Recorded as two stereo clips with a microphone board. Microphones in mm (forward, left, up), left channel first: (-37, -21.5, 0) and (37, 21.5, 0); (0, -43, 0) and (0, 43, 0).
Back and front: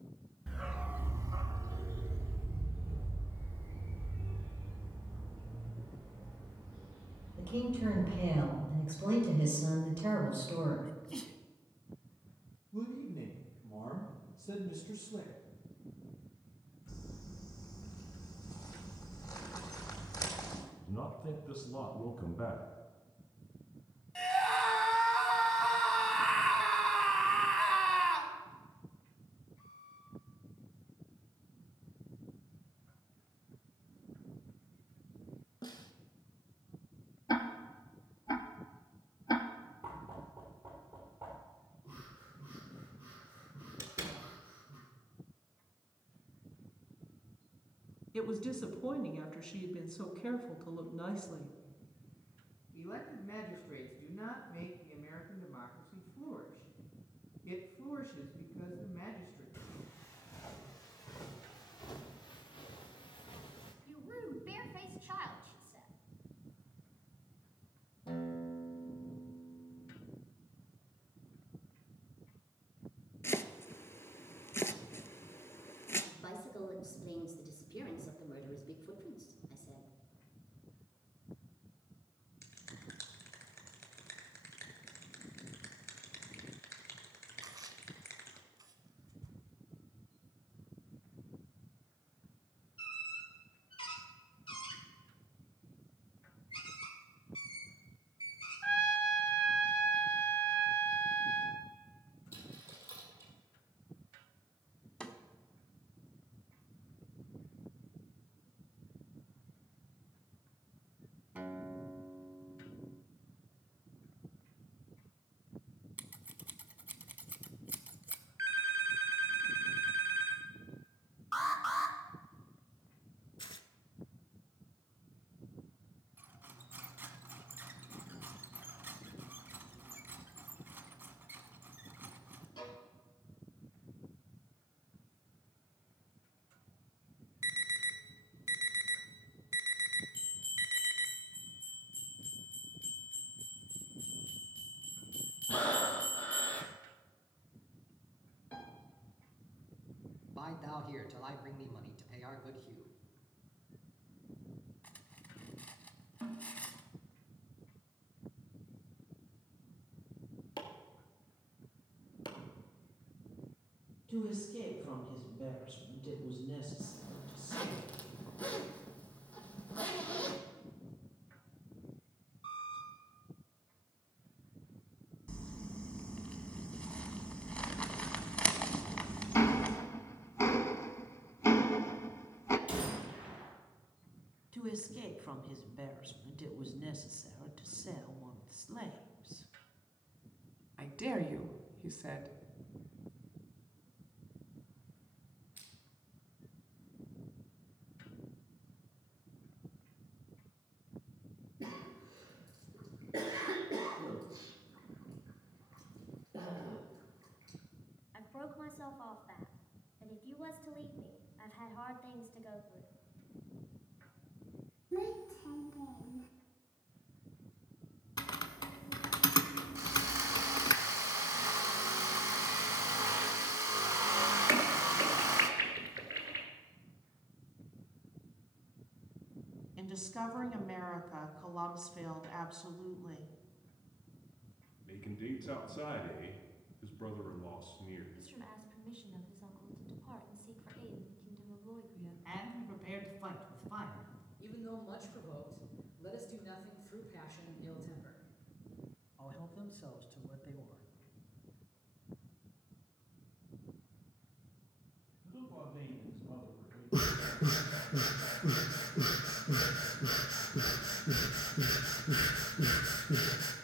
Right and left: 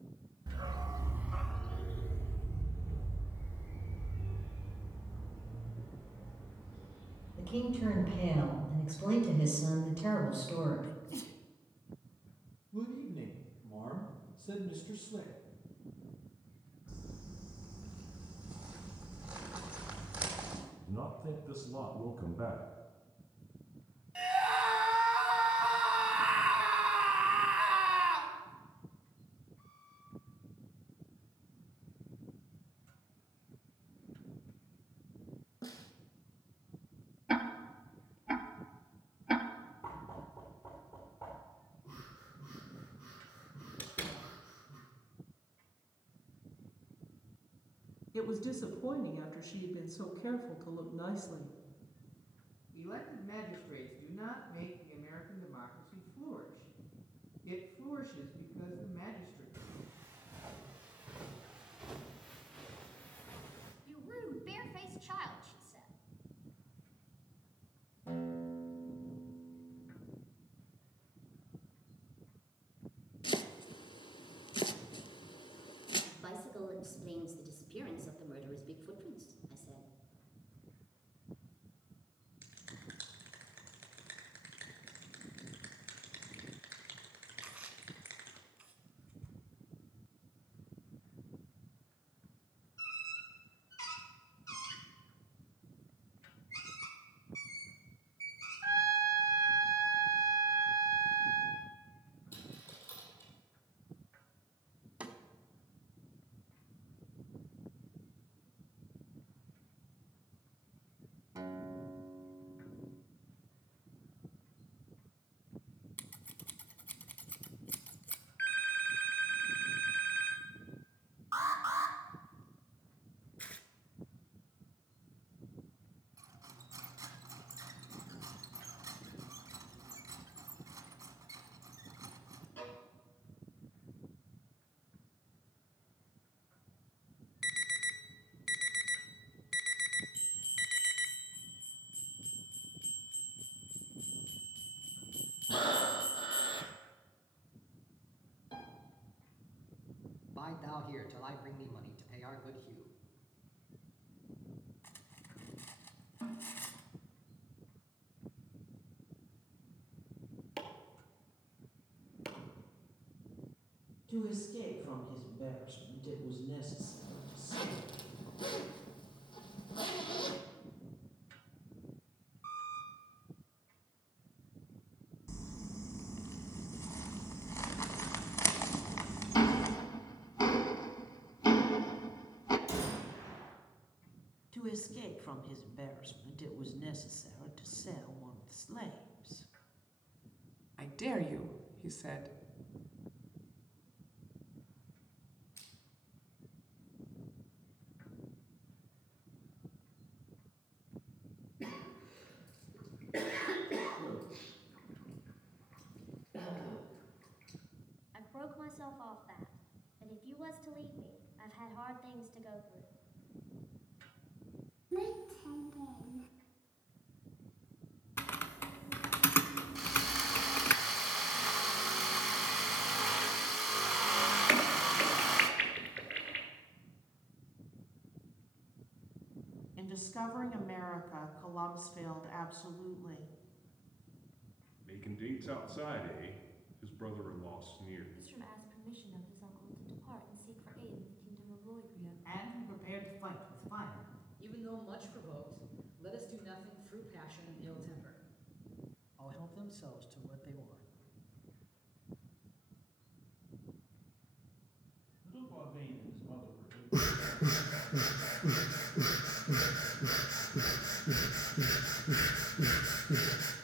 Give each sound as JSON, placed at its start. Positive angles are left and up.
{"t": 0.5, "sound": "a dog barking", "azimuth_deg": 120, "distance_m": 1.0}
{"t": 7.4, "sound": "a woman speaking", "azimuth_deg": -30, "distance_m": 5.0}
{"t": 10.8, "sound": "a sneeze", "azimuth_deg": -75, "distance_m": 1.3}
{"t": 12.7, "sound": "a man speaking", "azimuth_deg": -95, "distance_m": 4.0}
{"t": 16.9, "sound": "crumpling", "azimuth_deg": 165, "distance_m": 3.0}
{"t": 20.8, "sound": "a man speaking", "azimuth_deg": 140, "distance_m": 1.8}
{"t": 24.1, "sound": "a scream", "azimuth_deg": 140, "distance_m": 1.5}
{"t": 29.6, "sound": "a squeak", "azimuth_deg": -15, "distance_m": 6.0}
{"t": 35.6, "sound": "a snare drum", "azimuth_deg": -130, "distance_m": 1.1}
{"t": 37.3, "sound": "ticking", "azimuth_deg": 175, "distance_m": 0.9}
{"t": 39.8, "sound": "knocking", "azimuth_deg": -35, "distance_m": 3.5}
{"t": 41.8, "sound": "breathing", "azimuth_deg": -35, "distance_m": 5.0}
{"t": 43.8, "sound": "a door slam", "azimuth_deg": -25, "distance_m": 1.7}
{"t": 48.1, "sound": "a woman speaking", "azimuth_deg": -70, "distance_m": 1.8}
{"t": 52.7, "sound": "a man speaking", "azimuth_deg": -110, "distance_m": 1.5}
{"t": 59.5, "sound": "footsteps", "azimuth_deg": 150, "distance_m": 3.0}
{"t": 63.9, "sound": "a woman speaking", "azimuth_deg": 10, "distance_m": 1.3}
{"t": 68.1, "sound": "a guitar", "azimuth_deg": -155, "distance_m": 1.8}
{"t": 73.2, "sound": "chopping", "azimuth_deg": -90, "distance_m": 0.5}
{"t": 76.0, "sound": "a woman speaking", "azimuth_deg": -175, "distance_m": 2.5}
{"t": 82.4, "sound": "a finger snap", "azimuth_deg": 155, "distance_m": 2.0}
{"t": 87.4, "sound": "a splash", "azimuth_deg": 15, "distance_m": 1.5}
{"t": 92.8, "sound": "a squeak", "azimuth_deg": -145, "distance_m": 3.0}
{"t": 98.6, "sound": "a trumpet", "azimuth_deg": 140, "distance_m": 1.4}
{"t": 102.3, "sound": "a dropped coin", "azimuth_deg": -30, "distance_m": 3.5}
{"t": 105.0, "sound": "a snare drum", "azimuth_deg": 145, "distance_m": 1.1}
{"t": 111.3, "sound": "a guitar", "azimuth_deg": 95, "distance_m": 0.7}
{"t": 116.0, "sound": "scissors", "azimuth_deg": -30, "distance_m": 0.5}
{"t": 118.4, "sound": "a phone ringing", "azimuth_deg": -20, "distance_m": 1.7}
{"t": 121.3, "sound": "an alarm", "azimuth_deg": 125, "distance_m": 1.7}
{"t": 123.4, "sound": "tearing paper", "azimuth_deg": -165, "distance_m": 0.6}
{"t": 126.2, "sound": "cutlery clinking", "azimuth_deg": 85, "distance_m": 1.1}
{"t": 132.6, "sound": "a violin", "azimuth_deg": -155, "distance_m": 1.8}
{"t": 137.4, "sound": "an alarm", "azimuth_deg": 5, "distance_m": 1.0}
{"t": 140.1, "sound": "a bell", "azimuth_deg": -30, "distance_m": 5.5}
{"t": 145.5, "sound": "breathing", "azimuth_deg": -80, "distance_m": 1.2}
{"t": 148.5, "sound": "a piano", "azimuth_deg": -80, "distance_m": 2.5}
{"t": 150.4, "sound": "a man speaking", "azimuth_deg": -50, "distance_m": 1.7}
{"t": 154.8, "sound": "cutlery clinking", "azimuth_deg": -105, "distance_m": 0.6}
{"t": 156.2, "sound": "a snare drum", "azimuth_deg": -50, "distance_m": 5.5}
{"t": 160.6, "sound": "chopping", "azimuth_deg": -175, "distance_m": 1.5}
{"t": 164.1, "sound": "a woman speaking", "azimuth_deg": -70, "distance_m": 5.5}
{"t": 166.8, "sound": "a zipper", "azimuth_deg": -75, "distance_m": 1.3}
{"t": 172.4, "sound": "a squeak", "azimuth_deg": -150, "distance_m": 1.8}
{"t": 175.3, "sound": "crumpling", "azimuth_deg": -90, "distance_m": 0.9}
{"t": 179.3, "sound": "ticking", "azimuth_deg": -105, "distance_m": 0.5}
{"t": 182.7, "sound": "a gunshot", "azimuth_deg": -45, "distance_m": 4.0}
{"t": 184.5, "sound": "a woman speaking", "azimuth_deg": -30, "distance_m": 1.1}
{"t": 190.8, "sound": "a woman speaking", "azimuth_deg": -5, "distance_m": 1.0}
{"t": 195.6, "sound": "crushing", "azimuth_deg": -35, "distance_m": 2.5}
{"t": 201.6, "sound": "a cough", "azimuth_deg": -15, "distance_m": 4.5}
{"t": 208.1, "sound": "a woman speaking", "azimuth_deg": 160, "distance_m": 1.1}
{"t": 214.9, "sound": "a child speaking", "azimuth_deg": -175, "distance_m": 1.3}
{"t": 218.2, "sound": "typing on a keyboard", "azimuth_deg": -145, "distance_m": 0.6}
{"t": 219.8, "sound": "sawing", "azimuth_deg": 5, "distance_m": 1.4}
{"t": 224.5, "sound": "a crack", "azimuth_deg": -15, "distance_m": 1.8}
{"t": 229.8, "sound": "a woman speaking", "azimuth_deg": -45, "distance_m": 1.1}
{"t": 234.9, "sound": "a man speaking", "azimuth_deg": -165, "distance_m": 2.5}
{"t": 238.2, "sound": "a woman speaking", "azimuth_deg": 75, "distance_m": 1.1}
{"t": 242.2, "sound": "a man speaking", "azimuth_deg": -55, "distance_m": 1.8}
{"t": 244.4, "sound": "a man speaking", "azimuth_deg": 165, "distance_m": 2.5}
{"t": 249.2, "sound": "a man speaking", "azimuth_deg": -165, "distance_m": 1.1}
{"t": 255.2, "sound": "a man speaking", "azimuth_deg": -25, "distance_m": 4.5}
{"t": 256.9, "sound": "breathing", "azimuth_deg": -140, "distance_m": 1.3}